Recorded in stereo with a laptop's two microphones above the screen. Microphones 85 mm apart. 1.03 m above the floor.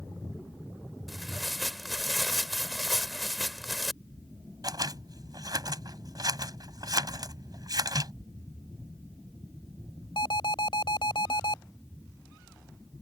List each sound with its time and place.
1.1 s tearing paper: centre (ahead or behind)
4.6 s scissors: 50° right (ahead or behind)
10.2 s an alarm: 65° left (ahead or behind)